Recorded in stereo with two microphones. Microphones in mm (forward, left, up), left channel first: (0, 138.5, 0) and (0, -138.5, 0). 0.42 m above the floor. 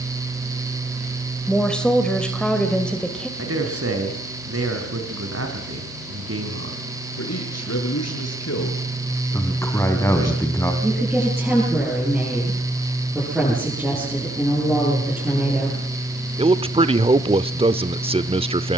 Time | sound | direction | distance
1.5 | a woman speaking | 5° left (ahead or behind) | 2 m
3.4 | a man speaking | 60° right (ahead or behind) | 4.5 m
7.2 | a man speaking | 70° left (ahead or behind) | 6 m
9.3 | a man speaking | 10° left (ahead or behind) | 3 m
10.8 | a woman speaking | 5° right (ahead or behind) | 9.5 m
16.4 | a man speaking | 20° right (ahead or behind) | 0.8 m